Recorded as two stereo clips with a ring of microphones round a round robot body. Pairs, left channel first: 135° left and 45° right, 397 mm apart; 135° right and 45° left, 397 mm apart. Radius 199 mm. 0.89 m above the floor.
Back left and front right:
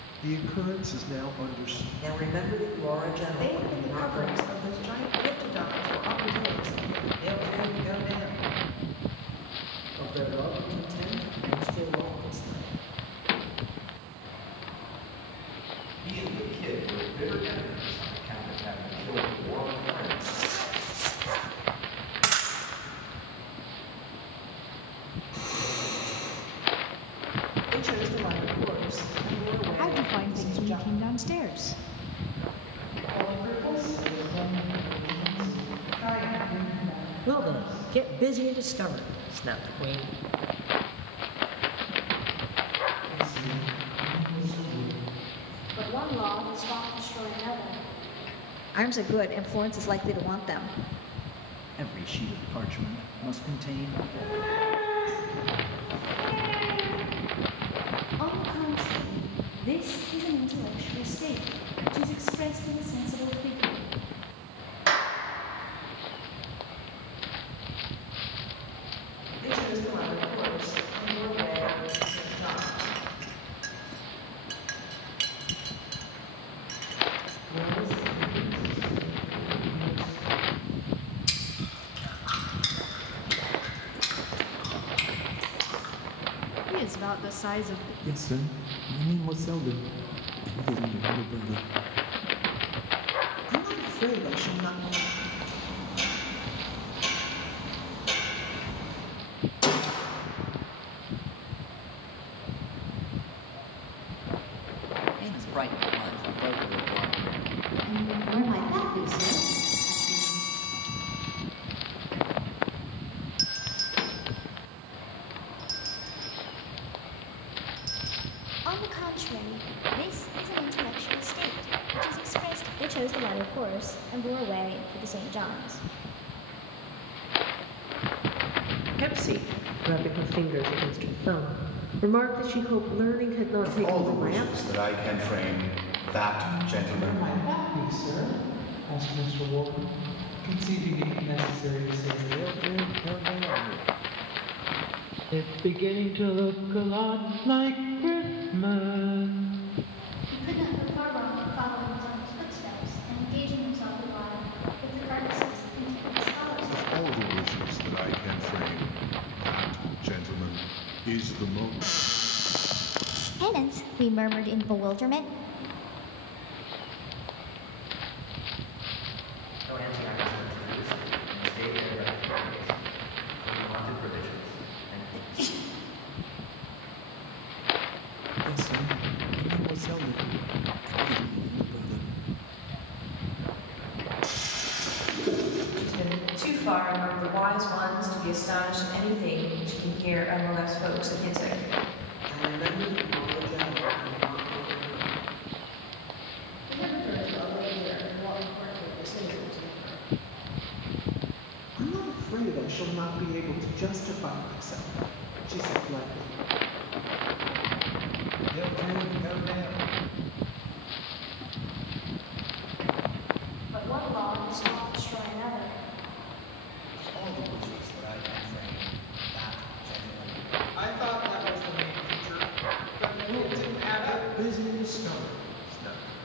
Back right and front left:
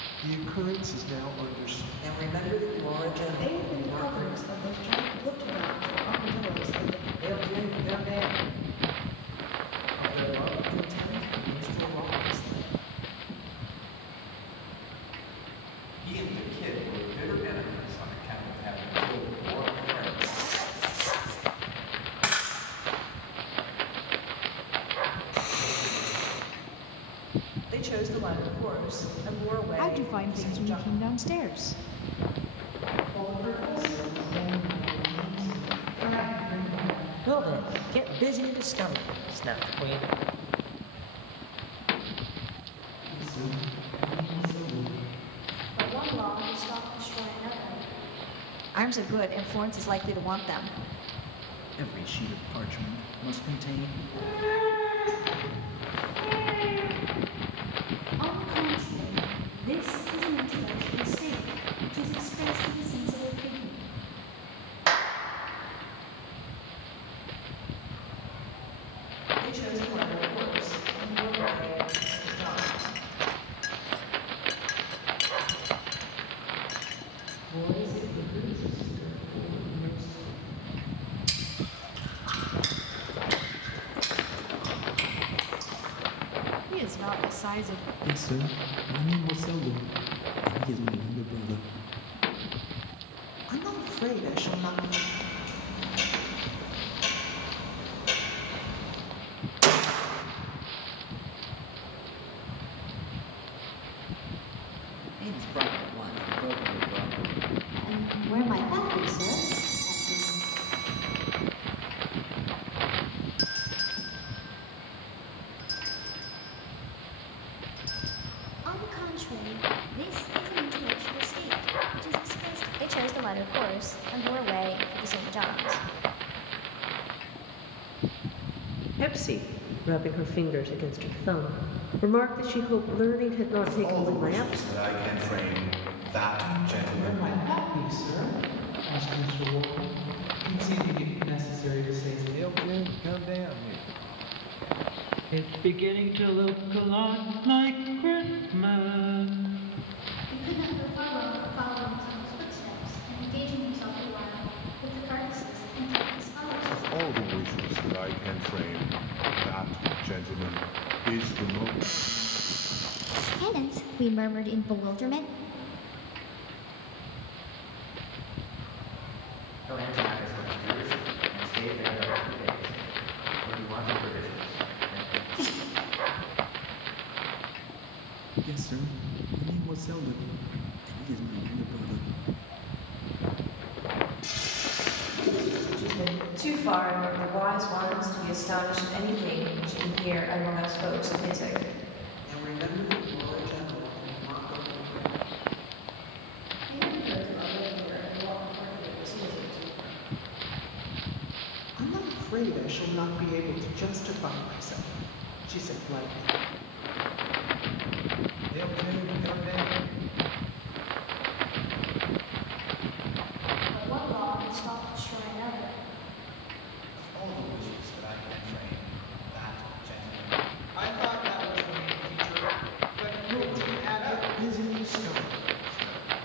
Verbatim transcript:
The occurrence is now understood. Now remember that you are a gentleman and Thankfully, you aren't going others to. of those giant reptiles are on notice now. Okay, young man. Of thy love and content, minstrel wrought this thing. He and the kid were bitter enemies on account of having killed more of the parents. They chose the latter course and were away. How'd you find things when you came downstairs? Well, the professor was getting people dancing and trying to bring back that. Well then, get busy and discover, snapped the queen. I see. People so good. But one law will stop destroying another. Arms are good, and Florence is likely to want them. Every sheet of parchment must contain. On the contrary, this is an intellectual state, which is expressed in a sensible figure. They chose the latter course and were away in search of. Boys, the boots are setting for nursery. He is about the size of... Yes, sir. My name was Selden. I'm getting a younger brother. I'm not afraid I shall not... Anne's bright blue eyes were bright in the drawing room. And where might that be, sir? Asking... On the contrary, this is an intellectual state, which is expressed... They chose the latter course and bore away for the Saint John's. Hepsy, rubbing her fingers against her thumb, remarked that she hoped learning had not taken away my appetite. That I can frame that gentleman. Where might that be, sir? Asked Mister Wharton, conceiving it necessary to say... Still young man here. It's beginning to look a lot like Christmas. He could not go far without following his uncle's footsteps and engaging himself a while with the carcasses and keeping his scholars in. Of all the wishes that I can frame, that gentleman is the most. Heavens, he murmured in bewilderment. No Anne to have his sons do this, and stay there a few days. For he wanted provisions and peace. Yes, sir. My name was Selden. I'm getting a younger brother. She has been too far among the wise ones to be astonished at anything she can hear among us folks of music. And remember that you are a gentleman and will not overhear. He had returned to a late dinner and walked quietly up the stairs in his walker. I'm not afraid I shall not be able to justify myself, she said lightly. Okay, young man. But one law does not destroy another. Of all the wishes that I can frame, that gentleman... I thought that was the main feature, but it didn't add up. Busy and discover, snapped the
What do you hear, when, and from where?
0.2 s a man speaking: 80° left, 0.8 m; by 1.9 s 25° left, 1.4 m
2.0 s a woman speaking: 40° left, 3.5 m
3.4 s a woman speaking: 155° left, 2 m
7.2 s a man speaking: 125° left, 3.5 m
9.9 s a man speaking: 20° left, 3 m
16.0 s a man speaking: 140° right, 6 m
20.2 s a zipper: 5° left, 0.8 m
22.2 s breaking glass: 40° right, 0.9 m
25.3 s snoring: 145° right, 1.1 m
27.7 s a woman speaking: 30° left, 2 m
29.8 s a woman speaking: straight behind, 0.5 m
33.1 s a woman speaking: 165° left, 4.5 m
37.3 s a man speaking: 10° left, 0.8 m
43.1 s a man speaking: 165° left, 7 m
45.8 s a woman speaking: 55° left, 3.5 m
48.7 s a woman speaking: 75° left, 0.6 m
51.8 s a man speaking: 130° right, 0.7 m
54.0 s a cat meowing: 165° right, 3.5 m
58.2 s a woman speaking: 90° left, 1.4 m
64.9 s a clap: 20° left, 1.2 m
69.4 s a woman speaking: 175° right, 6 m
71.9 s a clink: 100° right, 0.8 m
77.5 s a woman speaking: straight behind, 2.5 m
81.3 s chewing: 85° left, 2 m
86.7 s a woman speaking: 80° left, 0.7 m
88.0 s a man speaking: 115° right, 0.8 m
93.5 s a woman speaking: 170° right, 1.6 m
94.8 s ticking: 135° right, 4.5 m
99.6 s a gunshot: 55° left, 0.5 m
105.2 s a man speaking: 115° left, 1.3 m
107.8 s a woman speaking: 105° right, 2.0 m
109.2 s a phone ringing: 105° left, 0.7 m
113.4 s a doorbell: 35° right, 1.2 m
118.7 s a woman speaking: 105° left, 0.9 m
122.8 s a woman speaking: 30° left, 0.8 m
129.0 s a woman speaking: 90° right, 0.8 m
133.6 s a man speaking: 50° left, 4 m
136.3 s a woman speaking: 160° right, 3 m
142.3 s a man speaking: 50° left, 0.5 m
145.3 s singing: 35° left, 0.6 m
150.3 s a woman speaking: 170° left, 5.5 m
156.7 s a man speaking: 145° left, 0.8 m
161.8 s a cupboard door: 115° left, 1.0 m
163.4 s a woman speaking: 165° left, 0.7 m
169.7 s a man speaking: 130° left, 6 m
175.1 s a sneeze: 140° left, 1.8 m
178.4 s a man speaking: 15° right, 1.0 m
184.2 s a toilet flushing: 135° right, 3.5 m
185.8 s a woman speaking: 145° left, 5 m
192.3 s a woman speaking: 140° right, 4.5 m
196.7 s a woman speaking: 85° left, 5 m
201.8 s a woman speaking: 145° right, 1.5 m
208.5 s a man speaking: 55° left, 4 m
213.7 s a woman speaking: 90° left, 3.5 m
217.0 s a man speaking: 60° left, 5.5 m
220.8 s a woman speaking: 175° right, 3 m
223.3 s a man speaking: 85° left, 5 m